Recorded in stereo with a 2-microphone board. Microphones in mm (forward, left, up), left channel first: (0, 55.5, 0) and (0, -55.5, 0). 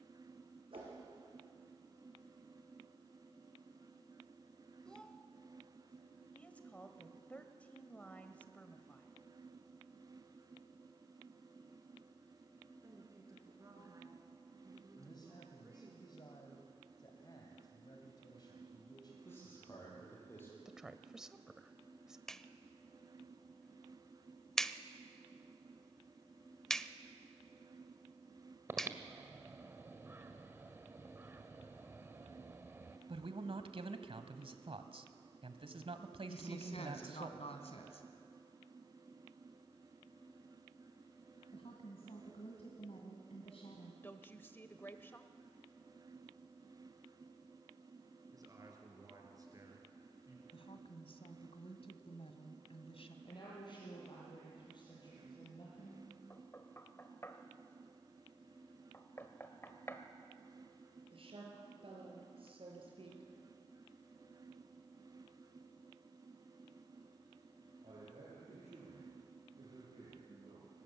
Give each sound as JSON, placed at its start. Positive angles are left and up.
{"t": 0.7, "sound": "a whoosh", "side_deg": -50, "distance_m": 7.5}
{"t": 4.8, "sound": "a child speaking", "side_deg": 5, "distance_m": 1.8}
{"t": 6.3, "sound": "a woman speaking", "side_deg": 15, "distance_m": 1.7}
{"t": 12.8, "sound": "a woman speaking", "side_deg": -30, "distance_m": 4.5}
{"t": 15.0, "sound": "a man speaking", "side_deg": 40, "distance_m": 2.0}
{"t": 19.2, "sound": "a man speaking", "side_deg": 20, "distance_m": 8.5}
{"t": 20.6, "sound": "a woman speaking", "side_deg": -5, "distance_m": 1.0}
{"t": 22.3, "sound": "a clap", "side_deg": 5, "distance_m": 0.7}
{"t": 28.7, "sound": "breathing", "side_deg": -20, "distance_m": 1.5}
{"t": 33.1, "sound": "a man speaking", "side_deg": -55, "distance_m": 1.5}
{"t": 36.3, "sound": "a woman speaking", "side_deg": 65, "distance_m": 2.0}
{"t": 41.5, "sound": "a woman speaking", "side_deg": 65, "distance_m": 2.0}
{"t": 44.0, "sound": "a woman speaking", "side_deg": 20, "distance_m": 0.9}
{"t": 48.3, "sound": "a man speaking", "side_deg": -35, "distance_m": 4.5}
{"t": 50.5, "sound": "a woman speaking", "side_deg": 60, "distance_m": 2.0}
{"t": 53.2, "sound": "a woman speaking", "side_deg": 45, "distance_m": 7.0}
{"t": 56.3, "sound": "knocking", "side_deg": 20, "distance_m": 1.4}
{"t": 61.1, "sound": "a woman speaking", "side_deg": -55, "distance_m": 6.0}
{"t": 67.8, "sound": "a man speaking", "side_deg": -70, "distance_m": 7.0}